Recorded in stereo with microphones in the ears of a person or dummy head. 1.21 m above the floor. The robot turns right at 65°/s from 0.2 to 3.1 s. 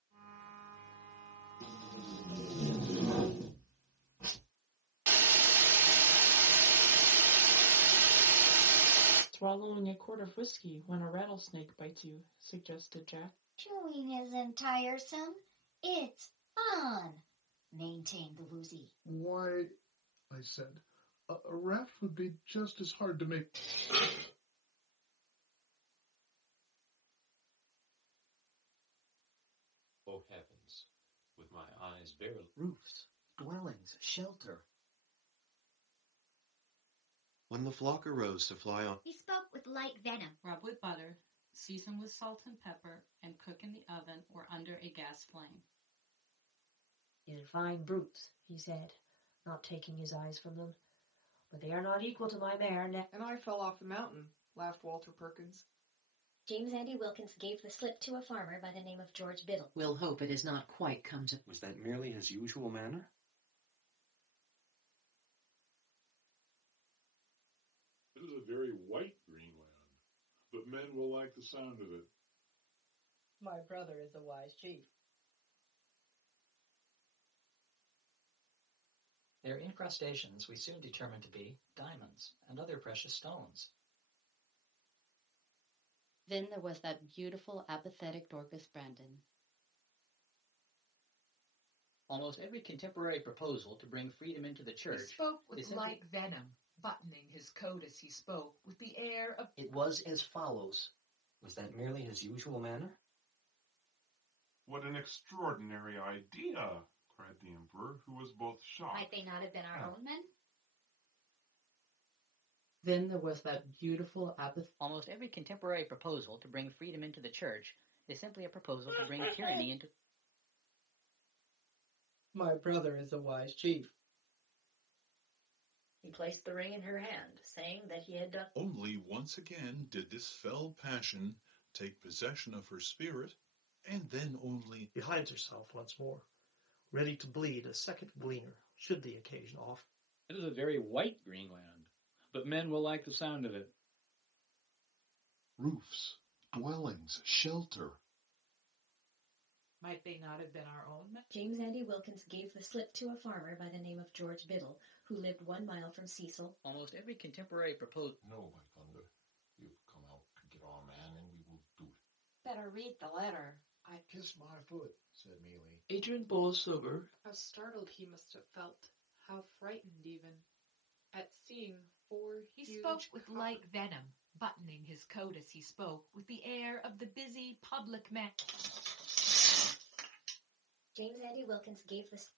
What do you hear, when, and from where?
1.6 s tape being pulled: 55° left (ahead or behind), 1.7 m; by 4.5 s 5° left (ahead or behind), 1.7 m
5.1 s a hiss: 15° right (ahead or behind), 0.7 m
9.3 s a woman speaking: 30° left (ahead or behind), 0.8 m
13.6 s a woman speaking: 25° right (ahead or behind), 1.4 m
19.1 s a man speaking: 50° left (ahead or behind), 0.7 m
23.5 s dishes clattering: 15° left (ahead or behind), 1.1 m
30.1 s a man speaking: 25° right (ahead or behind), 1.3 m
32.6 s a man speaking: 15° right (ahead or behind), 0.9 m
37.5 s a man speaking: 55° right (ahead or behind), 0.5 m
39.0 s a woman speaking: 60° left (ahead or behind), 0.6 m
40.4 s a woman speaking: 10° right (ahead or behind), 1.3 m
47.3 s a woman speaking: 80° left, 1.0 m
53.1 s a woman speaking: 5° left (ahead or behind), 0.8 m
56.5 s a woman speaking: 5° left (ahead or behind), 1.0 m
59.8 s a woman speaking: 35° right (ahead or behind), 0.6 m
61.5 s a man speaking: 10° right (ahead or behind), 0.7 m
68.2 s a man speaking: 35° right (ahead or behind), 1.1 m
73.4 s a woman speaking: centre (ahead or behind), 1.4 m
79.4 s a man speaking: 45° right (ahead or behind), 1.2 m
86.3 s a woman speaking: centre (ahead or behind), 0.6 m
92.1 s a man speaking: 25° left (ahead or behind), 0.6 m
94.9 s a woman speaking: 25° left (ahead or behind), 0.9 m
99.6 s a man speaking: centre (ahead or behind), 1.5 m
101.4 s a man speaking: 5° right (ahead or behind), 1.2 m
104.7 s a man speaking: centre (ahead or behind), 1.5 m
108.9 s a woman speaking: 40° right (ahead or behind), 1.0 m
112.8 s a woman speaking: 55° right (ahead or behind), 1.5 m
114.8 s a man speaking: 10° right (ahead or behind), 0.5 m
118.9 s laughter: 15° left (ahead or behind), 0.9 m
122.3 s a woman speaking: 75° right (ahead or behind), 0.8 m
126.0 s a man speaking: 5° left (ahead or behind), 1.2 m
128.6 s a man speaking: 55° right (ahead or behind), 0.7 m
134.9 s a man speaking: 55° left (ahead or behind), 0.5 m
140.3 s a man speaking: 10° left (ahead or behind), 0.6 m
145.6 s a man speaking: 20° right (ahead or behind), 0.8 m
149.8 s a woman speaking: 65° right (ahead or behind), 0.7 m
151.3 s a woman speaking: 30° right (ahead or behind), 0.7 m
156.6 s a man speaking: 50° left (ahead or behind), 0.5 m
158.2 s a man speaking: 5° left (ahead or behind), 1.3 m
162.4 s a woman speaking: 30° right (ahead or behind), 1.4 m
164.1 s a man speaking: centre (ahead or behind), 1.4 m
165.9 s a woman speaking: 65° left (ahead or behind), 0.8 m
167.2 s a woman speaking: 50° right (ahead or behind), 1.4 m
172.6 s a woman speaking: 80° right, 0.9 m
178.4 s tearing paper: 45° right (ahead or behind), 0.8 m
180.9 s a woman speaking: 45° right (ahead or behind), 1.3 m